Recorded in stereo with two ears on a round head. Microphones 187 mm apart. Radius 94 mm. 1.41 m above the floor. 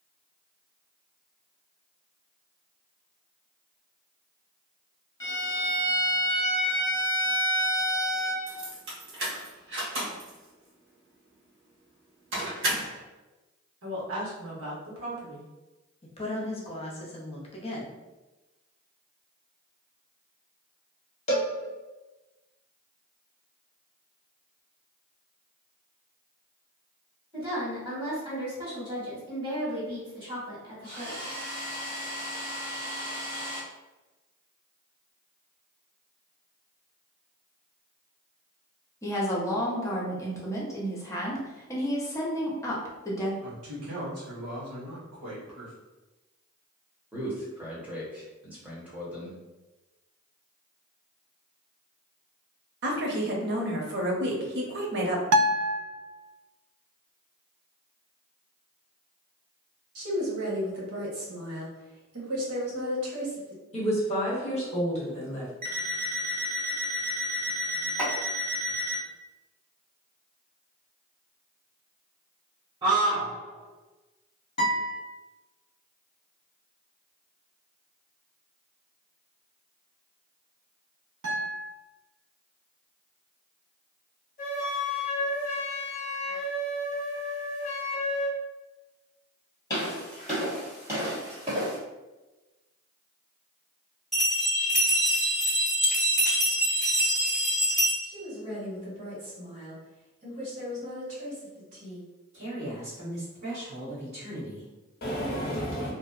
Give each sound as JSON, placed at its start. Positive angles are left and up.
{"t": 5.2, "sound": "a violin", "side_deg": 20, "distance_m": 0.8}
{"t": 8.5, "sound": "keys jangling", "side_deg": -65, "distance_m": 1.0}
{"t": 13.8, "sound": "a woman speaking", "side_deg": -70, "distance_m": 1.0}
{"t": 16.0, "sound": "a woman speaking", "side_deg": 30, "distance_m": 0.6}
{"t": 21.3, "sound": "a cowbell", "side_deg": 35, "distance_m": 0.8}
{"t": 27.3, "sound": "a woman speaking", "side_deg": -25, "distance_m": 1.4}
{"t": 30.8, "sound": "a hair dryer", "side_deg": -65, "distance_m": 1.6}
{"t": 39.0, "sound": "a woman speaking", "side_deg": 15, "distance_m": 0.6}
{"t": 43.4, "sound": "a man speaking", "side_deg": -90, "distance_m": 1.3}
{"t": 47.1, "sound": "a man speaking", "side_deg": -10, "distance_m": 1.1}
{"t": 52.8, "sound": "a woman speaking", "side_deg": -55, "distance_m": 0.7}
{"t": 55.3, "sound": "a guitar", "side_deg": -80, "distance_m": 0.6}
{"t": 60.0, "sound": "a woman speaking", "side_deg": -80, "distance_m": 1.0}
{"t": 63.7, "sound": "a woman speaking", "side_deg": 35, "distance_m": 1.0}
{"t": 65.6, "sound": "an alarm clock", "side_deg": -45, "distance_m": 0.7}
{"t": 68.0, "sound": "chopping", "side_deg": 15, "distance_m": 1.5}
{"t": 72.8, "sound": "a scream", "side_deg": -25, "distance_m": 0.8}
{"t": 74.6, "sound": "a guitar", "side_deg": 25, "distance_m": 1.3}
{"t": 81.2, "sound": "a guitar", "side_deg": -70, "distance_m": 0.9}
{"t": 84.4, "sound": "a flute", "side_deg": 40, "distance_m": 0.7}
{"t": 89.7, "sound": "footsteps", "side_deg": 20, "distance_m": 1.7}
{"t": 94.1, "sound": "a bell", "side_deg": 0, "distance_m": 1.0}
{"t": 98.0, "sound": "a woman speaking", "side_deg": -40, "distance_m": 1.9}
{"t": 102.3, "sound": "a woman speaking", "side_deg": -35, "distance_m": 1.2}
{"t": 105.0, "sound": "a sliding door", "side_deg": 50, "distance_m": 0.6}